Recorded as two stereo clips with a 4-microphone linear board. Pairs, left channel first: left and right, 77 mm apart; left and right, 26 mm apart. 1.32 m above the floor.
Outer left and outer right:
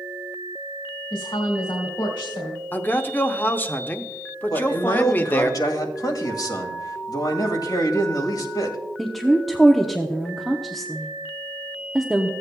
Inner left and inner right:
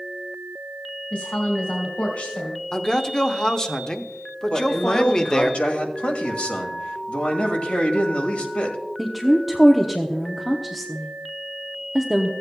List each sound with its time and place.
1.1 s a woman speaking: 85° left, 1.9 m
2.7 s a man speaking: 25° left (ahead or behind), 0.7 m
4.5 s a man speaking: 55° left (ahead or behind), 1.8 m
9.0 s a woman speaking: centre (ahead or behind), 0.6 m